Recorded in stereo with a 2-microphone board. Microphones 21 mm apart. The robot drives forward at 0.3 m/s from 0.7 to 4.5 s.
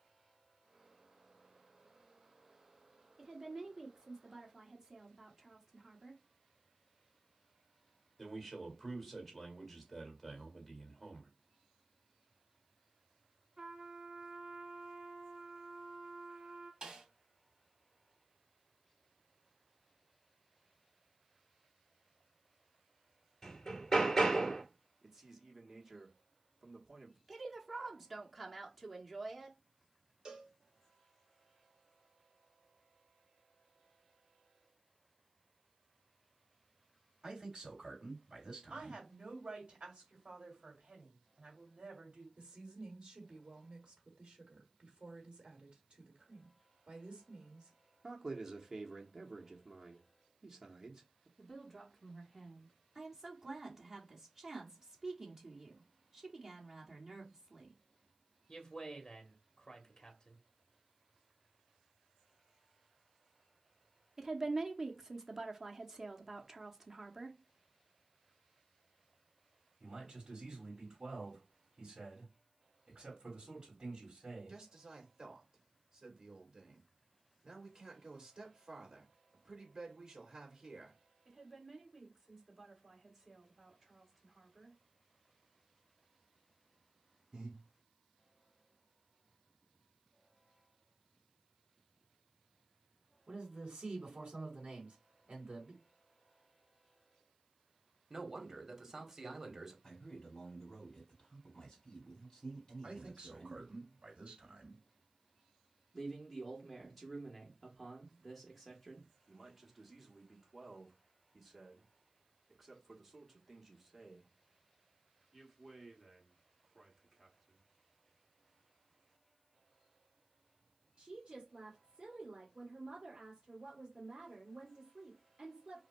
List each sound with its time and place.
3.2 s a woman speaking: 25° right (ahead or behind), 1.2 m
8.2 s a man speaking: 5° right (ahead or behind), 1.6 m
13.6 s a trumpet: 40° right (ahead or behind), 2.5 m
16.8 s a snare drum: 45° right (ahead or behind), 2.5 m
23.4 s hammering: 15° left (ahead or behind), 1.9 m
25.0 s a man speaking: 20° right (ahead or behind), 1.0 m
27.3 s a woman speaking: 10° right (ahead or behind), 0.9 m
30.2 s a cowbell: 40° right (ahead or behind), 1.0 m
37.2 s a man speaking: 45° right (ahead or behind), 1.6 m
38.7 s a woman speaking: 65° right (ahead or behind), 1.9 m
42.4 s a woman speaking: 55° right (ahead or behind), 1.6 m
48.0 s a man speaking: 25° right (ahead or behind), 0.8 m
51.4 s a woman speaking: 5° right (ahead or behind), 1.0 m
53.0 s a woman speaking: 30° right (ahead or behind), 1.3 m
58.5 s a man speaking: 30° left (ahead or behind), 0.9 m
64.2 s a woman speaking: 20° right (ahead or behind), 0.7 m
69.8 s a man speaking: 40° right (ahead or behind), 2.5 m
74.5 s a man speaking: 40° right (ahead or behind), 1.6 m
81.2 s a woman speaking: 15° right (ahead or behind), 1.7 m
87.3 s breathing: 45° right (ahead or behind), 2.5 m
93.3 s a man speaking: 65° right (ahead or behind), 2.5 m
98.1 s a man speaking: 20° right (ahead or behind), 1.1 m
99.8 s a man speaking: 35° left (ahead or behind), 2.5 m
102.8 s a man speaking: 65° right (ahead or behind), 2.5 m
105.9 s a man speaking: centre (ahead or behind), 1.1 m
109.3 s a man speaking: 5° right (ahead or behind), 1.0 m
115.3 s a man speaking: 20° right (ahead or behind), 1.3 m
121.0 s a woman speaking: 55° right (ahead or behind), 1.7 m